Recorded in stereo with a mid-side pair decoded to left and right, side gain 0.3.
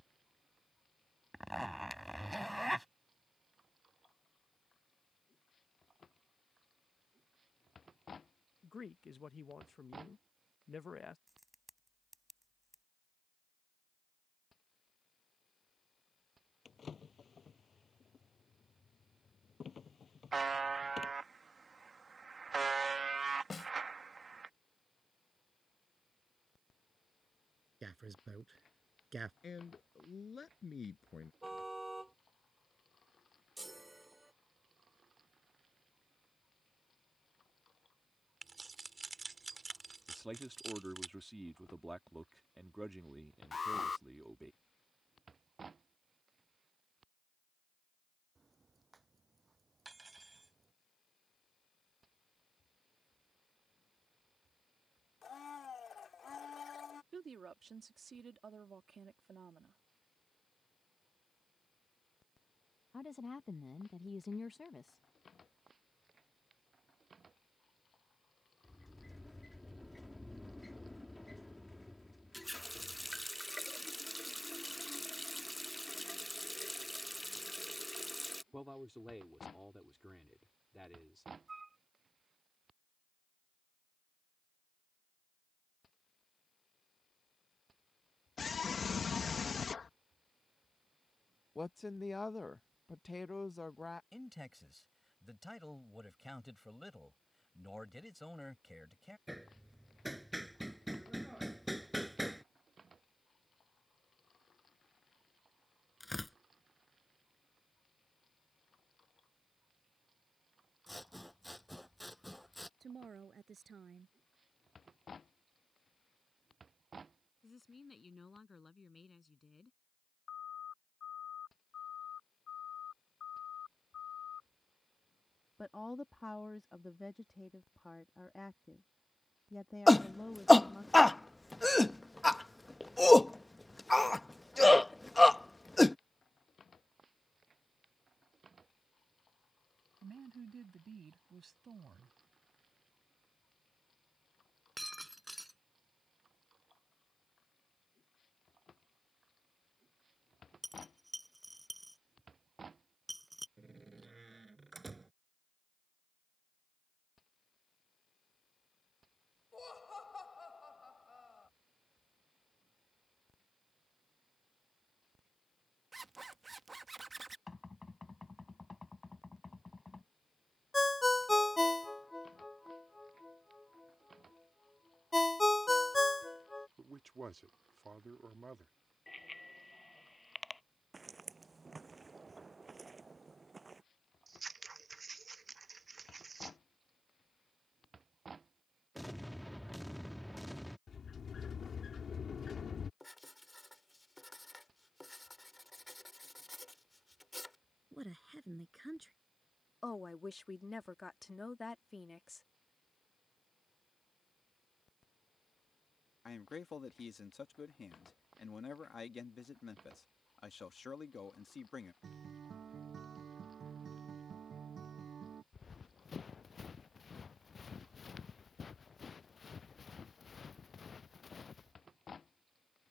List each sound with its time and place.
1.3 s a zipper: 10° right
8.6 s a man speaking: 55° left
11.3 s a crack: 15° right
16.6 s a drawer: 55° left
20.3 s a buzzer: 55° right
23.5 s a snare drum: 40° left
27.8 s a man speaking: 45° right
29.4 s a man speaking: 50° left
31.4 s a car horn: 20° right
33.6 s a chime: 25° right
38.4 s keys jangling: 45° right
40.1 s a man speaking: 20° right
43.5 s an alarm: 45° left
48.4 s ticking: 45° right
49.9 s cutlery clinking: 30° right
55.2 s a blender: 65° left
57.1 s a woman speaking: 65° right
62.9 s a woman speaking: 40° left
68.6 s a sliding door: 10° left
72.3 s a running tap: straight ahead
78.5 s a man speaking: straight ahead
81.5 s a flute: 40° right
88.4 s a scream: 55° left
91.5 s a woman speaking: 25° left
94.1 s a man speaking: 5° left
99.3 s hammering: 10° right
106.0 s tearing paper: 15° left
110.9 s scissors: straight ahead
112.8 s a woman speaking: 65° right
117.4 s a woman speaking: 40° left
120.3 s a siren: 65° left
125.6 s a woman speaking: 15° left
129.9 s a shout: 15° left
140.0 s a woman speaking: 65° right
144.8 s breaking glass: 10° right
150.6 s a dropped coin: 10° right
153.6 s a door slam: 40° right
159.5 s laughter: 40° left
165.9 s a zipper: 40° right
167.5 s knocking: 30° left
170.7 s a ringtone: 15° left
176.8 s a man speaking: 45° right
179.1 s a bicycle bell: 10° left
180.9 s footsteps: 45° right
184.3 s scissors: 50° right
188.9 s an explosion: 5° right
190.9 s a sliding door: 60° left
193.0 s writing: 10° left
197.9 s a woman speaking: 15° right
199.8 s a woman speaking: 30° left
206.2 s a man speaking: 55° left
212.0 s a guitar: 70° right
215.5 s running footsteps: 50° left